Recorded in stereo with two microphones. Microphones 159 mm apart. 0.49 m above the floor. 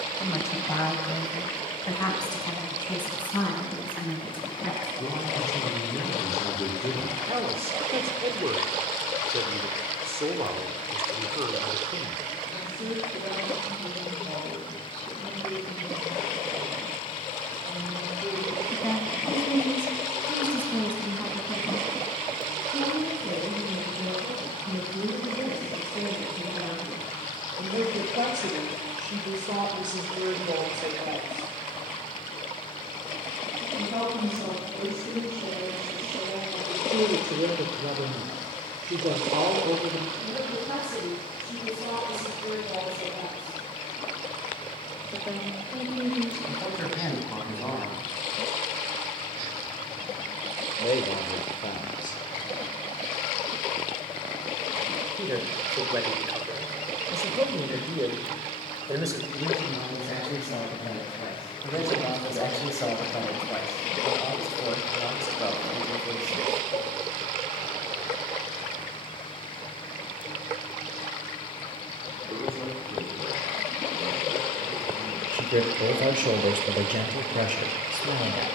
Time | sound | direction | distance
0.2 | a woman speaking | 15° left (ahead or behind) | 3 m
5.0 | a man speaking | 45° left (ahead or behind) | 6.5 m
7.3 | a man speaking | 35° right (ahead or behind) | 1.3 m
12.4 | a woman speaking | 20° right (ahead or behind) | 6.5 m
18.7 | a woman speaking | 10° left (ahead or behind) | 3.5 m
22.7 | a woman speaking | 10° right (ahead or behind) | 6.5 m
27.6 | a woman speaking | 50° right (ahead or behind) | 2 m
33.8 | a woman speaking | 20° right (ahead or behind) | 9 m
36.9 | a woman speaking | 50° right (ahead or behind) | 1.4 m
40.1 | a woman speaking | 50° right (ahead or behind) | 9.5 m
45.1 | a woman speaking | 10° right (ahead or behind) | 1.6 m
46.5 | a man speaking | 15° left (ahead or behind) | 3.5 m
50.8 | a man speaking | 55° left (ahead or behind) | 1.3 m
55.2 | a man speaking | 20° right (ahead or behind) | 1.6 m
59.3 | a man speaking | 70° left (ahead or behind) | 4 m
61.6 | a man speaking | 20° left (ahead or behind) | 3 m
66.7 | a cowbell | 40° left (ahead or behind) | 1.6 m
72.3 | a man speaking | 35° right (ahead or behind) | 5.5 m
75.3 | a man speaking | 55° right (ahead or behind) | 1.3 m